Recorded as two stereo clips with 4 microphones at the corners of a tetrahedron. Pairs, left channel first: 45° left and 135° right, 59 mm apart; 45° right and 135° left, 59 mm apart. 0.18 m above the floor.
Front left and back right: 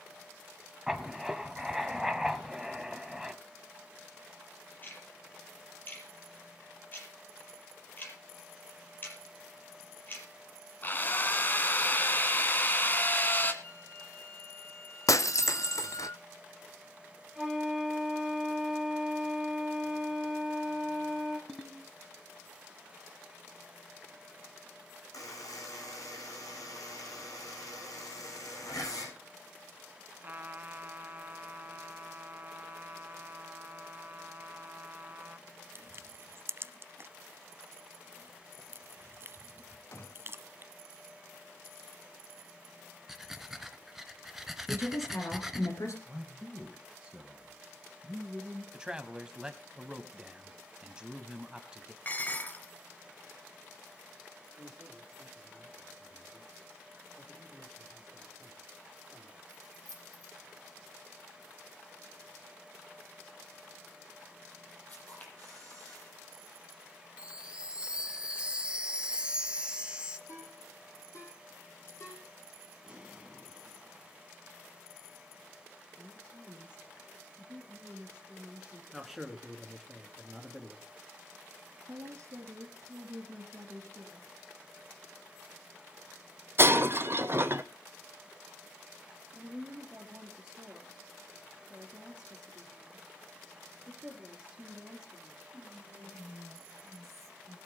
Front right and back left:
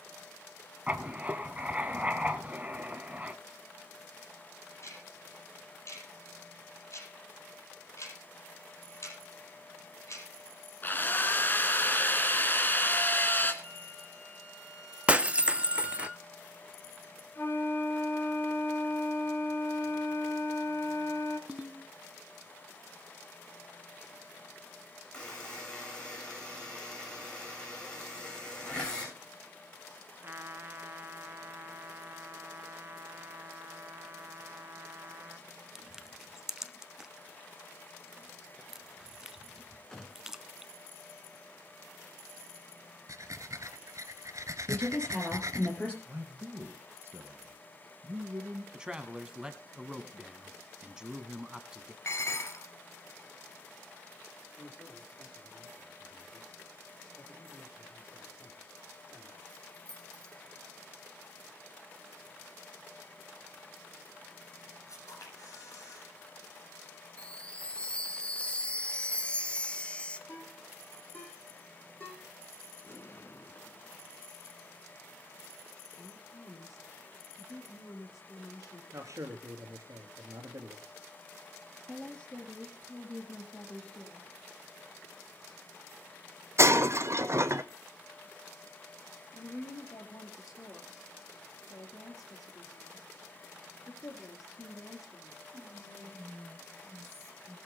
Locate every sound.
0.9 s writing: 150° left, 1.3 m
4.8 s ticking: 10° right, 5.5 m
10.8 s a drill: straight ahead, 1.8 m
13.6 s a flute: 5° right, 4.5 m
15.1 s breaking glass: 65° left, 0.6 m
17.4 s a flute: 50° right, 2 m
21.5 s a ringtone: 110° left, 1.1 m
25.1 s a buzzer: 25° left, 7 m
30.2 s a trumpet: 175° left, 1.0 m
35.8 s crushing: 145° right, 0.5 m
39.9 s a gunshot: 35° left, 2.5 m
43.1 s breathing: 140° left, 1.2 m
44.7 s a woman speaking: 20° left, 3.5 m
46.1 s a man speaking: 155° left, 1.7 m
48.7 s a man speaking: straight behind, 1.2 m
52.0 s dishes clattering: 10° right, 2 m
54.5 s a man speaking: 35° right, 6.5 m
59.5 s keys jangling: 35° left, 3 m
64.9 s a camera shutter: 15° right, 6.5 m
67.2 s a chime: 85° right, 1.0 m
70.3 s a ringtone: 10° left, 5 m
72.8 s an explosion: 70° right, 1.5 m
76.0 s a woman speaking: 65° right, 4.5 m
78.9 s a man speaking: 140° left, 2.5 m
81.9 s a woman speaking: 110° right, 3 m
86.6 s breaking glass: 175° left, 0.8 m
89.3 s a woman speaking: 60° right, 4.5 m
95.5 s whispering: straight ahead, 8.5 m